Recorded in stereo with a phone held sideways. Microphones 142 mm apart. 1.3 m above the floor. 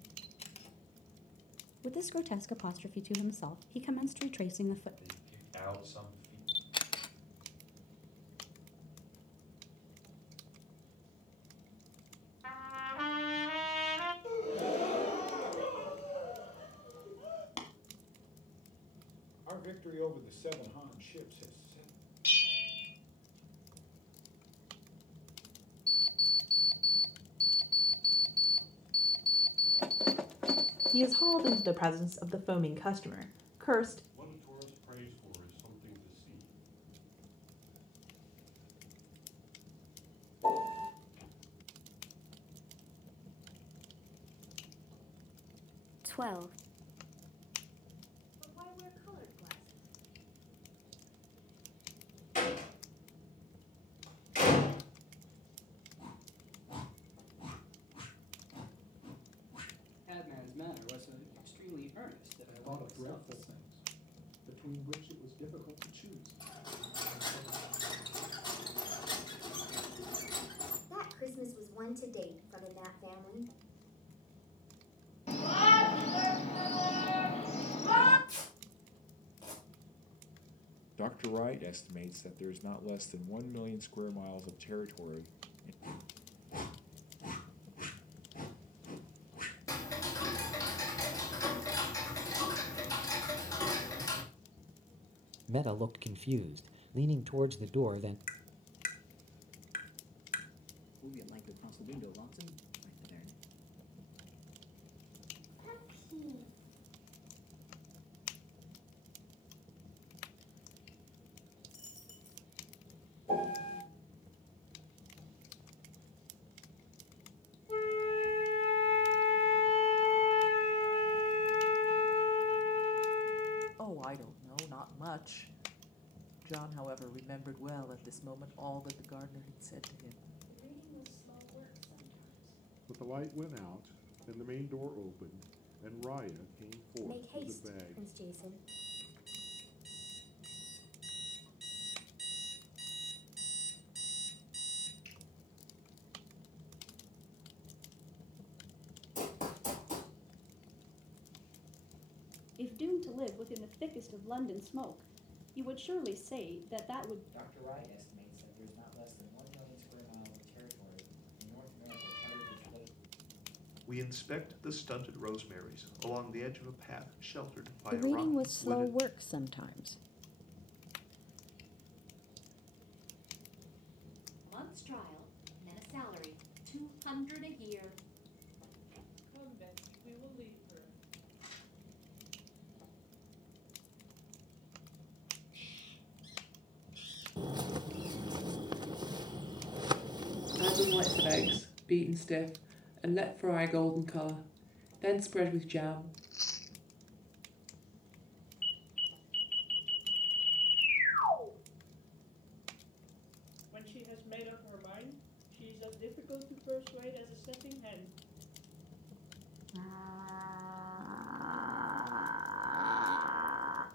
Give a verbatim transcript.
With this grotesque apostrophe to himself, he commenced retracing the foot. They kicked out some feet. Our victory over the seven Han ships has set. He is hauled into the presence of the foaming customer, cursed. What a tourist prays for is something to see. Twelve. But why wear colored Padman's manner was extremely earnest. That I thought of dreadful things, between which it was difficult to choose. That Christmas was one to date from in that family. Doctor Wright estimates that there is not less than one million square miles of territory. Meta looked confused, leaning towards the door, then... Hoe je lijkt het van voldoende laten, zei de derde. Puppy. Oh, I don't know, not much. John, however, remembered well at this moment all that the gardener had said to him. Reading was slow work sometimes. But the light went out, and the main door opened, and Raya came forth Make with haste, a bag. Prince Jason. If doomed to live within the thickest of London smoke, you would surely say that that would... Doctor Wright estimates that there's not less than one million square miles of territory in North America covered with lake. We inspect the stunted rosemaries along the edge of a path sheltered by the a rock. The reading was slow wooded... work sometimes. A month's trial, and a salary, two hundred a year. Come, Betsy, we will leave her. Add the whites of eggs, beaten stiff, and let fry a golden colour. Then spread with jam. When she has made up her mind, she is as difficult to persuade as a setting hen.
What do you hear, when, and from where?
0.2 s a camera shutter: 45° left (ahead or behind), 1.2 m
1.8 s a woman speaking: 55° left (ahead or behind), 0.7 m
5.0 s a man speaking: 40° left (ahead or behind), 7.5 m
6.5 s a camera shutter: 35° left (ahead or behind), 0.6 m
12.4 s a trumpet: centre (ahead or behind), 2.5 m
14.2 s a gasp: 50° left (ahead or behind), 2.5 m
17.6 s tapping: 50° left (ahead or behind), 1.9 m
19.5 s a man speaking: 70° left (ahead or behind), 3.5 m
22.2 s a bell: 15° right (ahead or behind), 2.5 m
25.9 s an alarm clock: 5° left (ahead or behind), 0.9 m
30.9 s a woman speaking: centre (ahead or behind), 0.9 m
34.1 s a man speaking: 45° left (ahead or behind), 7.5 m
40.4 s a piano: 45° left (ahead or behind), 2.5 m
46.0 s a woman speaking: 10° right (ahead or behind), 0.7 m
48.4 s a woman speaking: 15° left (ahead or behind), 6 m
52.4 s a door slam: 65° left (ahead or behind), 3.5 m
56.0 s a whoosh: 40° left (ahead or behind), 3 m
60.1 s a man speaking: 70° left (ahead or behind), 4 m
62.5 s a man speaking: 35° left (ahead or behind), 3 m
66.4 s cutlery clinking: 30° left (ahead or behind), 2 m
70.9 s a woman speaking: 25° left (ahead or behind), 4 m
75.3 s a shout: 50° left (ahead or behind), 2.5 m
78.3 s tearing paper: 25° left (ahead or behind), 5.5 m
81.0 s a man speaking: 70° left (ahead or behind), 0.9 m
85.8 s a whoosh: 75° left (ahead or behind), 2 m
89.7 s ticking: 25° left (ahead or behind), 2.5 m
95.5 s a man speaking: 45° right (ahead or behind), 0.5 m
98.3 s tapping: 75° left (ahead or behind), 1.1 m
101.0 s a man speaking: 75° left (ahead or behind), 1.7 m
105.5 s a child speaking: 40° left (ahead or behind), 7.5 m
111.7 s a dropped coin: 25° left (ahead or behind), 4.5 m
113.3 s a piano: 45° left (ahead or behind), 5 m
117.7 s a flute: 45° left (ahead or behind), 1.9 m
123.8 s a woman speaking: 20° left (ahead or behind), 1.2 m
130.5 s a woman speaking: 50° left (ahead or behind), 5.5 m
132.9 s a man speaking: 15° right (ahead or behind), 0.7 m
137.0 s a woman speaking: 20° right (ahead or behind), 1.5 m
138.7 s an alarm clock: centre (ahead or behind), 3.5 m
145.0 s a finger snap: 50° left (ahead or behind), 4.5 m
149.2 s running footsteps: 60° left (ahead or behind), 4 m
152.6 s a woman speaking: centre (ahead or behind), 3 m
157.3 s a man speaking: 80° left, 7 m
161.9 s a cat meowing: 25° left (ahead or behind), 1.8 m
163.9 s a man speaking: 5° left (ahead or behind), 2 m
167.9 s a woman speaking: 35° left (ahead or behind), 0.5 m
174.5 s a woman speaking: 70° left (ahead or behind), 3.5 m
179.3 s a woman speaking: 50° left (ahead or behind), 5.5 m
181.4 s crumpling: 40° left (ahead or behind), 8 m
185.5 s a bird: 30° left (ahead or behind), 7.5 m
187.4 s a bird: 30° right (ahead or behind), 0.5 m
190.6 s a woman speaking: 5° left (ahead or behind), 3.5 m
196.2 s chewing: 20° left (ahead or behind), 0.5 m
198.6 s an alarm: 70° left (ahead or behind), 2.5 m
203.7 s a woman speaking: 55° left (ahead or behind), 3.5 m
209.7 s frying: 30° right (ahead or behind), 1.8 m